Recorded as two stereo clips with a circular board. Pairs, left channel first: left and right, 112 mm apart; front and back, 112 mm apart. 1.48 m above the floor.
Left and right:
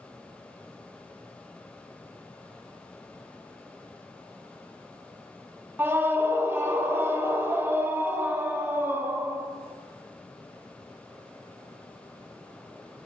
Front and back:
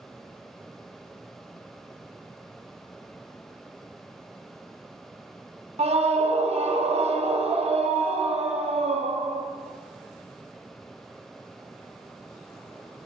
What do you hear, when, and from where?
5.8 s a scream: 160° right, 0.8 m